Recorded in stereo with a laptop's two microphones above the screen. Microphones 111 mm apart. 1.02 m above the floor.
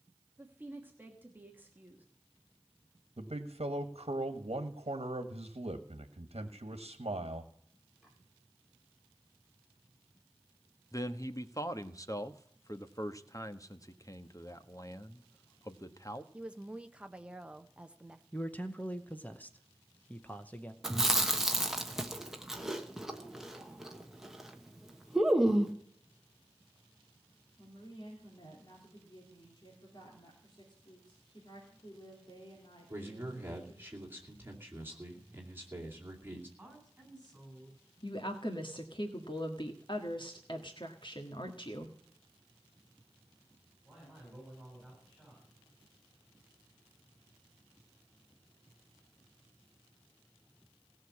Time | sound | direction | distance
0.4 | a woman speaking | 15° right (ahead or behind) | 1.2 m
3.2 | a man speaking | 70° right (ahead or behind) | 1.3 m
8.0 | chopping | centre (ahead or behind) | 10 m
10.9 | a man speaking | 30° left (ahead or behind) | 1.1 m
16.3 | a woman speaking | 10° right (ahead or behind) | 0.7 m
18.3 | a man speaking | 15° left (ahead or behind) | 0.8 m
20.8 | chewing | 5° right (ahead or behind) | 1.1 m
27.6 | a woman speaking | 50° left (ahead or behind) | 3 m
32.9 | a man speaking | 20° right (ahead or behind) | 2.5 m
36.6 | a woman speaking | 10° right (ahead or behind) | 8.5 m
38.0 | a woman speaking | 50° left (ahead or behind) | 1.7 m
43.9 | a man speaking | 5° right (ahead or behind) | 7 m